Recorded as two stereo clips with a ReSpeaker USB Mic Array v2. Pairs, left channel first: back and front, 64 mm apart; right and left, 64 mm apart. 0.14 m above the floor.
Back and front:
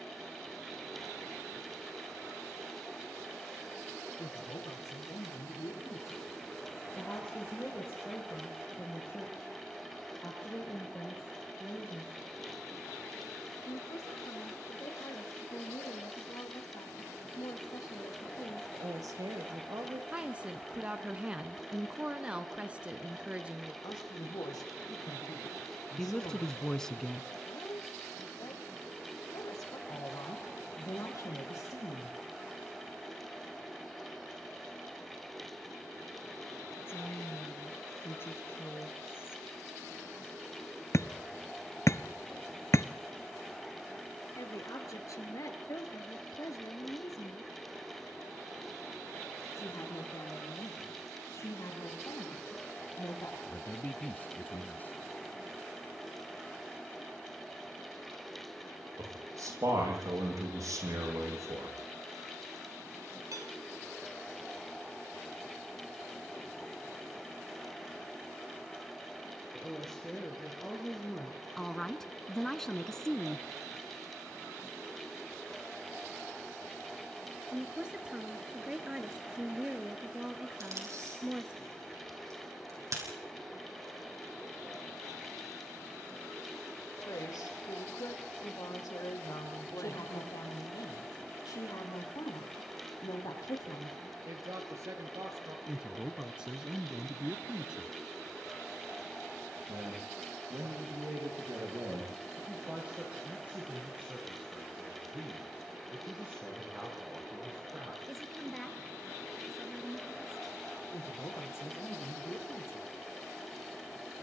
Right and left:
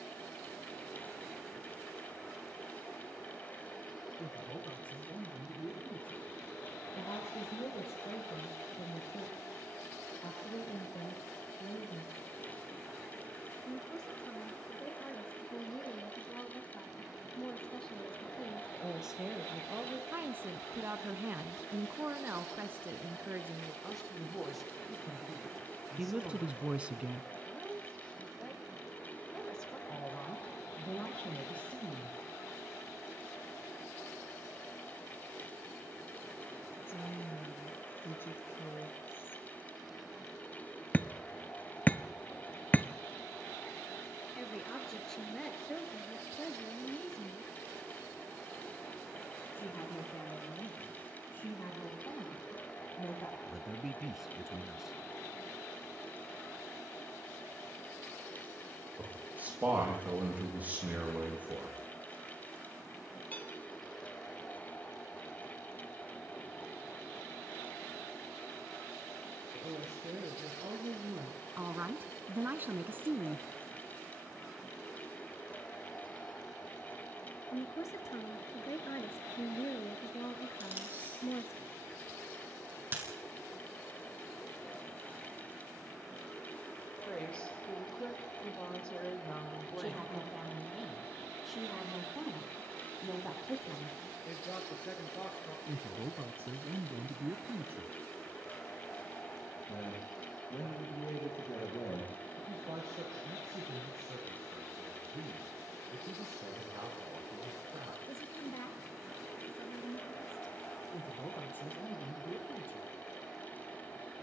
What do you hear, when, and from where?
4.2 s a man speaking: 160° right, 6 m
7.0 s a woman speaking: 110° right, 6 m
13.7 s a woman speaking: 165° right, 4.5 m
18.7 s a woman speaking: 10° left, 3 m
20.1 s a woman speaking: 60° left, 1.4 m
23.8 s a man speaking: straight behind, 6.5 m
26.0 s a man speaking: 120° left, 1.0 m
27.3 s a woman speaking: 170° right, 6 m
29.9 s a woman speaking: 155° right, 6 m
36.9 s a woman speaking: 140° right, 2.5 m
40.9 s hammering: 150° right, 0.7 m
44.4 s a woman speaking: 170° right, 2.5 m
49.5 s a woman speaking: 145° right, 8 m
53.5 s a man speaking: 170° left, 1.2 m
59.0 s a man speaking: 25° left, 8 m
63.3 s dishes clattering: 25° right, 2 m
69.5 s a woman speaking: 95° left, 3.5 m
71.6 s a woman speaking: 105° left, 1.3 m
77.5 s a woman speaking: 75° right, 1.8 m
80.6 s tape being pulled: 35° left, 5 m
87.0 s a woman speaking: 160° right, 5 m
89.8 s a woman speaking: straight behind, 5 m
94.2 s a man speaking: 25° right, 2.5 m
95.7 s a man speaking: 70° left, 1.3 m
99.7 s a man speaking: 40° right, 7.5 m
102.4 s a man speaking: 70° left, 5.5 m
108.1 s a woman speaking: 90° right, 3 m
110.9 s a man speaking: 145° right, 5.5 m